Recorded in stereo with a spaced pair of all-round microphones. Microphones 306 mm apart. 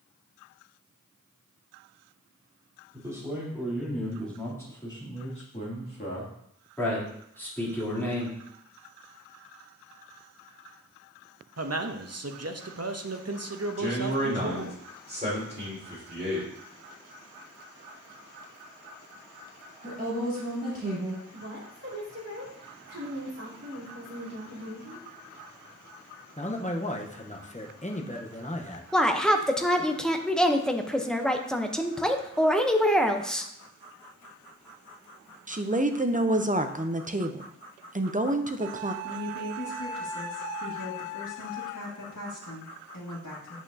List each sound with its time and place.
2.9 s a man speaking: 10° right (ahead or behind), 3.5 m; by 6.3 s 40° left (ahead or behind), 2.5 m
6.8 s a man speaking: 5° left (ahead or behind), 3 m
11.6 s a man speaking: 55° right (ahead or behind), 0.7 m
13.8 s a man speaking: 25° right (ahead or behind), 4.5 m
19.8 s a woman speaking: 30° right (ahead or behind), 3.5 m
21.3 s a woman speaking: 55° right (ahead or behind), 2.5 m
26.4 s a man speaking: 25° left (ahead or behind), 0.9 m
28.9 s a woman speaking: 5° left (ahead or behind), 0.7 m
35.5 s a woman speaking: 25° right (ahead or behind), 0.6 m
39.0 s a woman speaking: 80° left, 1.8 m